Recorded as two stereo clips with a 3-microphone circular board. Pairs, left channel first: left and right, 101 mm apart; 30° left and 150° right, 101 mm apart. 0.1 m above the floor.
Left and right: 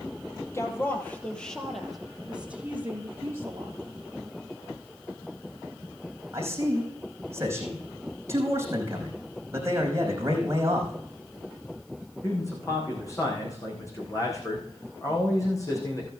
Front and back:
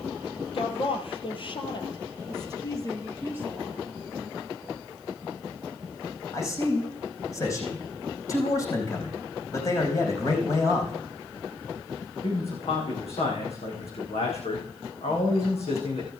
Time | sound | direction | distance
0.5 | a woman speaking | 30° left | 2.5 m
6.3 | a man speaking | 25° right | 4.5 m
12.2 | a man speaking | 35° left | 6 m